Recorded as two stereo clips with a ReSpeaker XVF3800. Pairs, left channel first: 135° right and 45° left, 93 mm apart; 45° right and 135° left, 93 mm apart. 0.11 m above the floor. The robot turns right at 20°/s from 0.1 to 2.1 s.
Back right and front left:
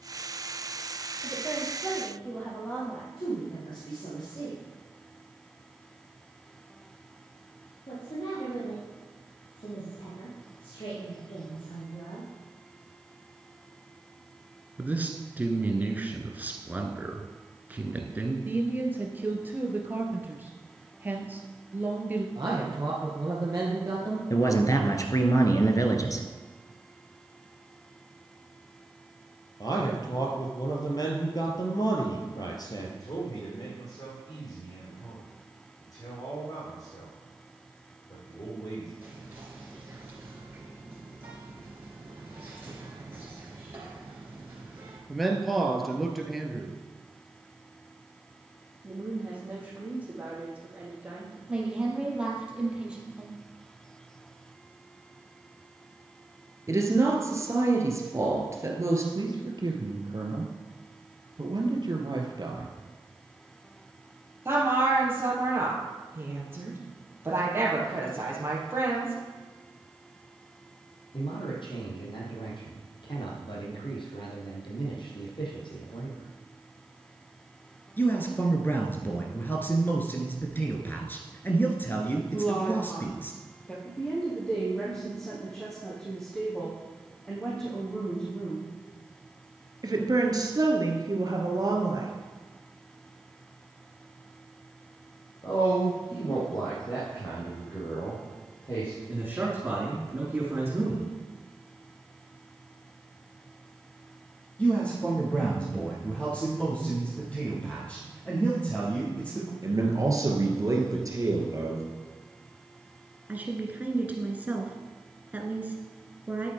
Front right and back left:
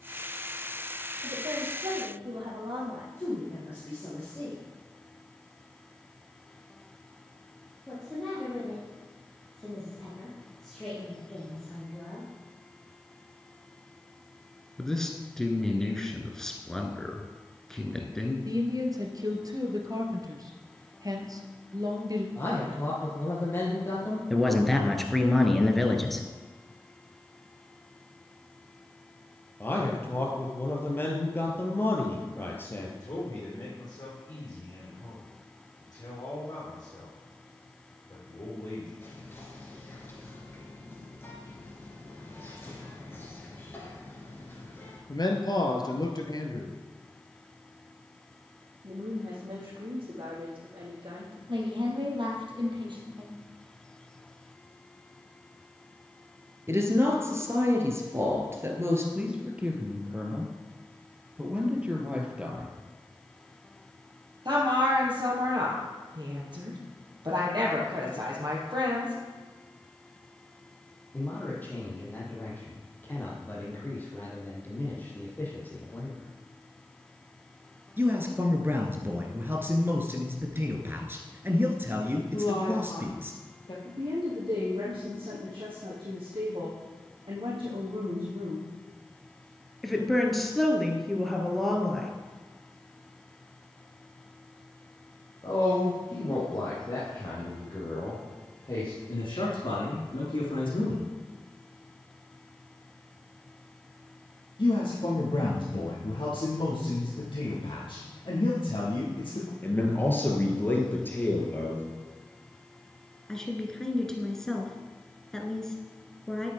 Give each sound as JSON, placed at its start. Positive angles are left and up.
{"t": 1.2, "sound": "a woman speaking", "azimuth_deg": 135, "distance_m": 3.5}
{"t": 3.2, "sound": "a woman speaking", "azimuth_deg": -110, "distance_m": 4.5}
{"t": 7.9, "sound": "a woman speaking", "azimuth_deg": -130, "distance_m": 3.5}
{"t": 14.8, "sound": "a man speaking", "azimuth_deg": 30, "distance_m": 1.4}
{"t": 18.4, "sound": "a woman speaking", "azimuth_deg": 110, "distance_m": 1.7}
{"t": 22.4, "sound": "a man speaking", "azimuth_deg": 0, "distance_m": 2.5}
{"t": 24.3, "sound": "a man speaking", "azimuth_deg": -135, "distance_m": 1.3}
{"t": 29.6, "sound": "a man speaking", "azimuth_deg": -105, "distance_m": 2.5}
{"t": 33.0, "sound": "a man speaking", "azimuth_deg": -90, "distance_m": 5.5}
{"t": 39.0, "sound": "whispering", "azimuth_deg": -5, "distance_m": 2.0}
{"t": 45.1, "sound": "a man speaking", "azimuth_deg": -45, "distance_m": 1.7}
{"t": 48.8, "sound": "a woman speaking", "azimuth_deg": 115, "distance_m": 4.0}
{"t": 51.5, "sound": "a woman speaking", "azimuth_deg": 125, "distance_m": 3.5}
{"t": 56.7, "sound": "a woman speaking", "azimuth_deg": 85, "distance_m": 2.0}
{"t": 59.1, "sound": "a man speaking", "azimuth_deg": 60, "distance_m": 2.0}
{"t": 64.5, "sound": "a woman speaking", "azimuth_deg": 105, "distance_m": 3.0}
{"t": 71.1, "sound": "a man speaking", "azimuth_deg": -115, "distance_m": 3.5}
{"t": 78.0, "sound": "a man speaking", "azimuth_deg": 175, "distance_m": 1.4}
{"t": 82.3, "sound": "a woman speaking", "azimuth_deg": -60, "distance_m": 2.5}
{"t": 83.8, "sound": "a woman speaking", "azimuth_deg": 145, "distance_m": 3.5}
{"t": 89.8, "sound": "a woman speaking", "azimuth_deg": 40, "distance_m": 1.8}
{"t": 95.4, "sound": "a woman speaking", "azimuth_deg": -95, "distance_m": 3.5}
{"t": 99.1, "sound": "a man speaking", "azimuth_deg": -25, "distance_m": 5.0}
{"t": 104.6, "sound": "a man speaking", "azimuth_deg": -60, "distance_m": 3.5}
{"t": 109.6, "sound": "a man speaking", "azimuth_deg": 15, "distance_m": 2.5}
{"t": 113.3, "sound": "a woman speaking", "azimuth_deg": 25, "distance_m": 1.5}